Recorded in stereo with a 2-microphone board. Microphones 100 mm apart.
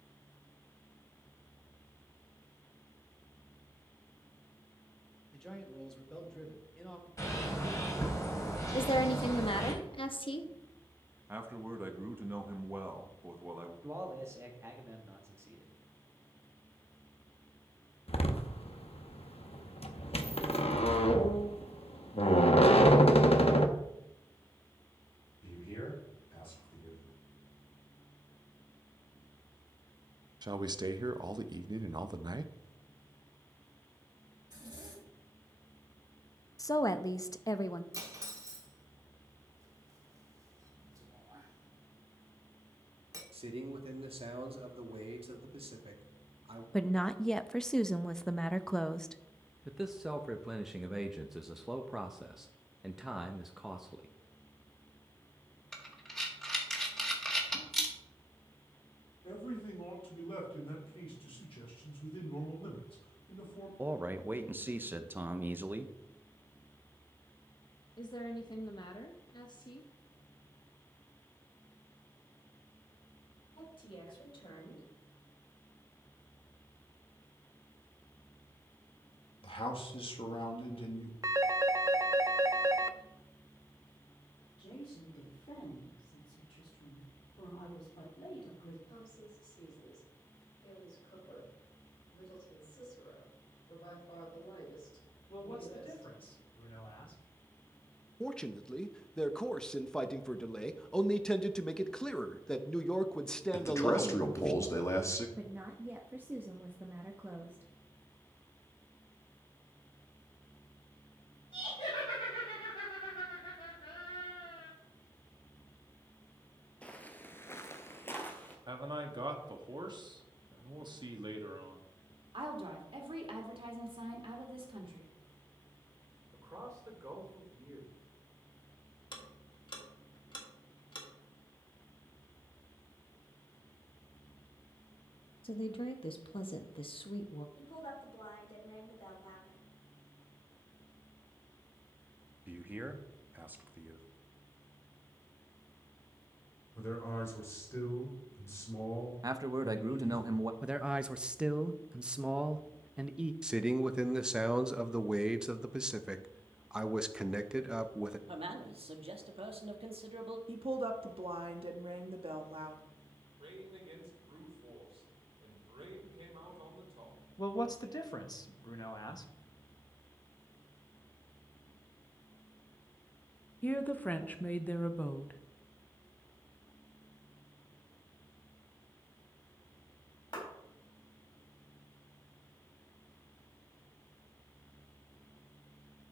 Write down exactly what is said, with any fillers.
The giant rolls were belt-driven in operation. Is there anything the matter? Asked he. Afterward, I grew to know him well, both while I... To all this, Agamemnon succeeded. Do you hear? Asked Clear. Shall we stay here all the evening and all the night? So at least, everyone. Sitting within the sounds of the waves of the Pacific, I... But not yet for Susan was the matter closed. But this self-replenishing of agents is a slow process, and time is costly. Everything ought to be left in that case to suggestions within normal limits. In the form... All right, wait and see, said Tom easily. Is there anything the matter? Asked he. Had T X returned? The house is surrounded and... Jason did friend, said Sir Tristram, for I was but late with Thomson's Caesar's, Haley's Cooper, Littleton's Cicero, were by far the lightest. Well, what's the difference? Brunel asked. Fortunately, their course in fighting for delay only tended to make it clearer that New York would stand alone. At the terrestrial poles, they last six... But not yet for Susan was the matter closed. Haven't I got the horse? And we'll see later on. I'll drive every advertising sign out of this country. Across the Gulf of Years. So they drive this pleasant, this sweet walk. He pulled up the blind and rang the bell loud. Do you hear? Asked Thea. For their eyes were still and small. Afterward, I grew to know him well. For their eyes were still and small and each. Sitting within the sounds of the waves of the Pacific, I was connected up with it. Her manners suggest a person of considerable. He pulled up the blind and rang the bell loud. Raining against brute force, and rain came out on the top. Well, what's the difference? Brunel asked. Here the French made their abode.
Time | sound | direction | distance
5.3 | a man speaking | 5° left (ahead or behind) | 1.7 m
7.2 | a bird | 30° left (ahead or behind) | 2 m
8.7 | a woman speaking | 60° left (ahead or behind) | 1.0 m
11.3 | a man speaking | 20° right (ahead or behind) | 1.1 m
13.8 | a man speaking | 25° right (ahead or behind) | 1.8 m
18.1 | a door slam | 85° left | 0.8 m
25.4 | a man speaking | 60° left (ahead or behind) | 4 m
30.4 | a man speaking | 45° right (ahead or behind) | 0.6 m
34.4 | a zipper | 40° right (ahead or behind) | 3.5 m
36.6 | a woman speaking | 35° left (ahead or behind) | 0.6 m
37.9 | cutlery clinking | 35° right (ahead or behind) | 1.5 m
43.3 | a man speaking | 75° right (ahead or behind) | 1.4 m
46.7 | a woman speaking | 5° left (ahead or behind) | 0.5 m
49.6 | a man speaking | 5° right (ahead or behind) | 0.6 m
55.7 | breathing | 5° left (ahead or behind) | 1.8 m
59.2 | a man speaking | 65° left (ahead or behind) | 3.5 m
63.8 | a man speaking | 20° right (ahead or behind) | 0.7 m
68.0 | a woman speaking | 45° left (ahead or behind) | 0.7 m
73.5 | a woman speaking | 55° left (ahead or behind) | 4.5 m
79.4 | a man speaking | 65° left (ahead or behind) | 1.7 m
81.2 | a phone ringing | 35° right (ahead or behind) | 0.5 m
84.6 | a woman speaking | 80° left | 2.5 m
88.9 | a woman speaking | 60° left (ahead or behind) | 6 m
95.3 | a man speaking | 65° left (ahead or behind) | 4 m
98.2 | a man speaking | 5° left (ahead or behind) | 0.7 m
103.5 | a man speaking | 30° left (ahead or behind) | 1.4 m
105.4 | a woman speaking | 20° right (ahead or behind) | 0.9 m
111.5 | laughter | 75° left (ahead or behind) | 2.5 m
116.8 | footsteps | 10° left (ahead or behind) | 1.3 m
118.7 | a man speaking | 50° right (ahead or behind) | 1.3 m
122.3 | a woman speaking | 60° right (ahead or behind) | 2.5 m
126.3 | a man speaking | 35° right (ahead or behind) | 3.5 m
129.1 | ticking | 50° left (ahead or behind) | 1.7 m
135.4 | a woman speaking | 65° left (ahead or behind) | 0.8 m
137.6 | a woman speaking | 60° left (ahead or behind) | 3.5 m
142.5 | a man speaking | 20° right (ahead or behind) | 1.0 m
146.8 | a man speaking | 25° left (ahead or behind) | 3 m
149.2 | a man speaking | 40° right (ahead or behind) | 0.6 m
150.6 | a man speaking | 10° right (ahead or behind) | 0.6 m
153.4 | a man speaking | 10° right (ahead or behind) | 0.7 m
158.3 | a man speaking | 75° right (ahead or behind) | 1.2 m
160.5 | a woman speaking | 70° right (ahead or behind) | 1.3 m
163.4 | a man speaking | 75° right (ahead or behind) | 3 m
167.4 | a man speaking | 40° left (ahead or behind) | 1.1 m
173.6 | a woman speaking | 15° left (ahead or behind) | 0.7 m
180.3 | a clap | 50° left (ahead or behind) | 4 m